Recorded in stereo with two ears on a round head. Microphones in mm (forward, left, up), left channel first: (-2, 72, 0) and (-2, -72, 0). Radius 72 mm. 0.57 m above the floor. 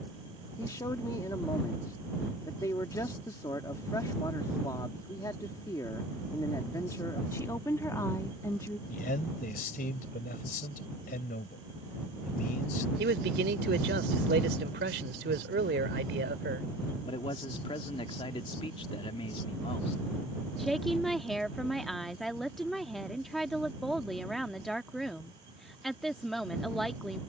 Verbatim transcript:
He showed me in a moment that they were just the sort of freshwater swabs we had to fear in an adventure of... She opened her eyes and drew... The end they esteemed beneficent and noble. The means... He was beginning to adjust his latest impressions to his earlier idea of her. But it was his present excited speech that amazed me most. Shaking my hair from my eyes, I lifted my head and tried to look boldly around the dark room. At this moment a light gleamed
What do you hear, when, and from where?
0.6 s a man speaking: 20° left (ahead or behind)
7.3 s a woman speaking: 20° left (ahead or behind)
8.9 s a man speaking: 55° left (ahead or behind)
13.0 s a man speaking: 65° right (ahead or behind)
17.1 s a man speaking: 30° left (ahead or behind)
20.6 s a woman speaking: centre (ahead or behind)